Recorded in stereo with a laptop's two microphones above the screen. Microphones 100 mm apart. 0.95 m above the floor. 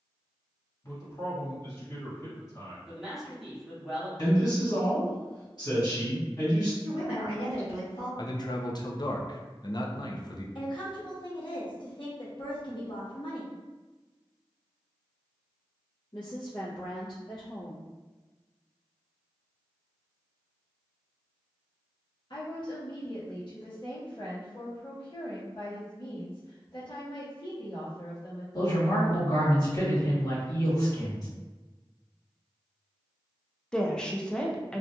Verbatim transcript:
but the problem is to get her hypnotized. "And this is all?" said she, "and you still—" Women are inevitably fall. I can travel till dark, and that night for the... And a comfortable thing it is to think that birth can be bought for money. Missus Van Brandt at home. I wrote immediately to the same friend for procuring by his means that I might see the author of the myth. Those remarkable garments fitted him like eel skins. "There," she said, and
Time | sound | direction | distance
0.8 | a man speaking | 35° left (ahead or behind) | 1.8 m
2.9 | a man speaking | 5° right (ahead or behind) | 0.9 m
4.2 | a man speaking | 45° left (ahead or behind) | 1.8 m
6.8 | a woman speaking | 75° left (ahead or behind) | 1.1 m
8.2 | a man speaking | 50° left (ahead or behind) | 0.5 m
10.6 | a woman speaking | 55° left (ahead or behind) | 0.9 m
16.1 | a woman speaking | 50° left (ahead or behind) | 0.6 m
22.3 | a woman speaking | 55° left (ahead or behind) | 1.0 m
28.5 | a man speaking | 45° left (ahead or behind) | 1.5 m
33.7 | a woman speaking | 10° left (ahead or behind) | 0.5 m